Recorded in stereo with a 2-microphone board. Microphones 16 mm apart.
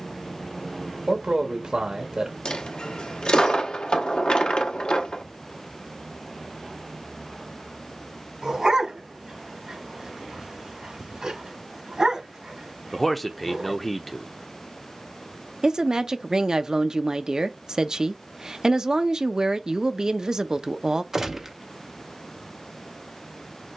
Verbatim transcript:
Corporal replied that the horse had paid no heed to. "It's a magic ring I've loaned you, my dear," said she, "and as long as you wear it, you will be invisible to all."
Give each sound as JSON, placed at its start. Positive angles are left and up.
{"t": 1.1, "sound": "a man speaking", "side_deg": -75, "distance_m": 1.0}
{"t": 2.5, "sound": "a dropped coin", "side_deg": 70, "distance_m": 0.9}
{"t": 8.4, "sound": "a dog barking", "side_deg": -50, "distance_m": 3.0}
{"t": 12.9, "sound": "a man speaking", "side_deg": 10, "distance_m": 0.6}
{"t": 15.6, "sound": "a woman speaking", "side_deg": -40, "distance_m": 0.5}
{"t": 21.1, "sound": "a gunshot", "side_deg": -25, "distance_m": 0.8}